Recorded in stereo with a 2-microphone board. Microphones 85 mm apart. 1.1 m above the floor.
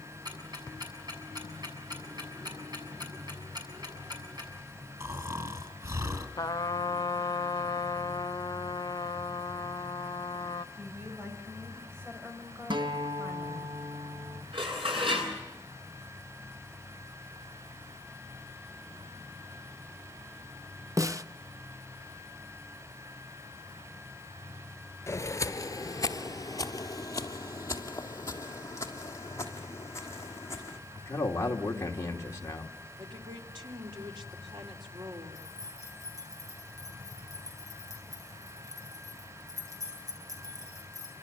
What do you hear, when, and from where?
0.2 s ticking: 55° right (ahead or behind), 6.5 m
5.0 s snoring: 45° right (ahead or behind), 3 m
6.4 s a trumpet: 50° left (ahead or behind), 0.8 m
10.8 s a woman speaking: 25° right (ahead or behind), 6 m
12.7 s a guitar: 65° right (ahead or behind), 1.3 m
14.5 s dishes clattering: 85° right, 9 m
21.0 s a snare drum: 40° right (ahead or behind), 0.6 m
25.1 s footsteps: 35° left (ahead or behind), 1.2 m
30.9 s a man speaking: 35° left (ahead or behind), 3 m
33.0 s a woman speaking: 70° right (ahead or behind), 3 m
35.4 s keys jangling: 40° right (ahead or behind), 7.5 m